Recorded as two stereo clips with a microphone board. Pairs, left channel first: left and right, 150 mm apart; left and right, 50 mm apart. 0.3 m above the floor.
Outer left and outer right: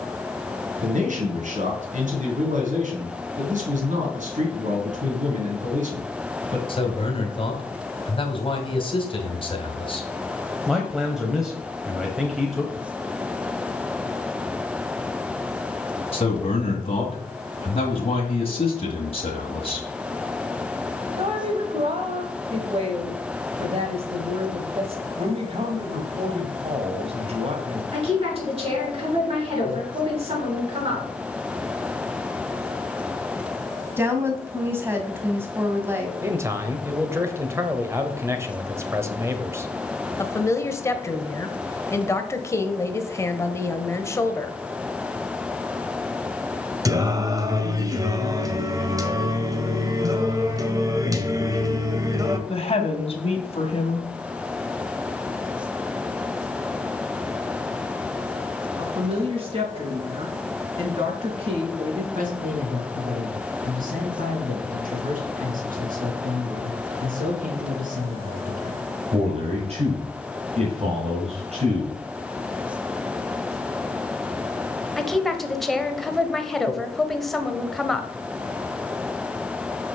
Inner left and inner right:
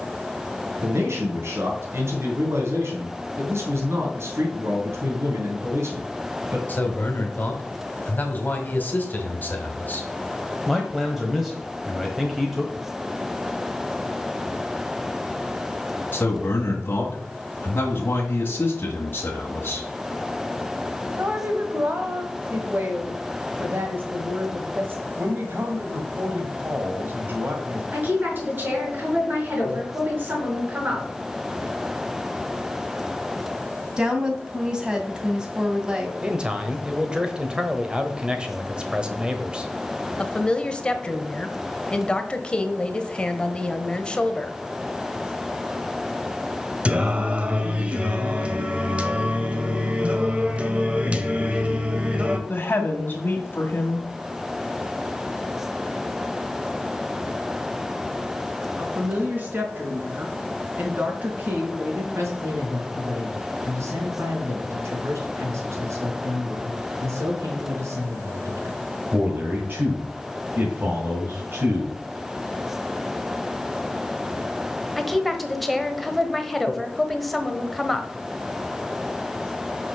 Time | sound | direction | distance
0.8 | a man speaking | 55° right (ahead or behind) | 3 m
6.7 | a man speaking | 35° left (ahead or behind) | 1.8 m
10.7 | a man speaking | 5° right (ahead or behind) | 1.2 m
16.1 | a man speaking | 40° left (ahead or behind) | 1.8 m
21.2 | a woman speaking | 45° right (ahead or behind) | 1.3 m
25.2 | a man speaking | 40° right (ahead or behind) | 2 m
27.9 | a woman speaking | 40° right (ahead or behind) | 4.5 m
34.0 | a woman speaking | 15° right (ahead or behind) | 2 m
36.2 | a man speaking | 15° right (ahead or behind) | 1.1 m
40.2 | a woman speaking | 20° left (ahead or behind) | 1.0 m
46.9 | singing | 25° right (ahead or behind) | 1.1 m
52.5 | a woman speaking | 40° left (ahead or behind) | 1.9 m
58.8 | a woman speaking | 40° right (ahead or behind) | 3.5 m
62.1 | a man speaking | 70° right (ahead or behind) | 3.5 m
69.1 | a man speaking | 45° right (ahead or behind) | 1.9 m
75.0 | a woman speaking | centre (ahead or behind) | 1.1 m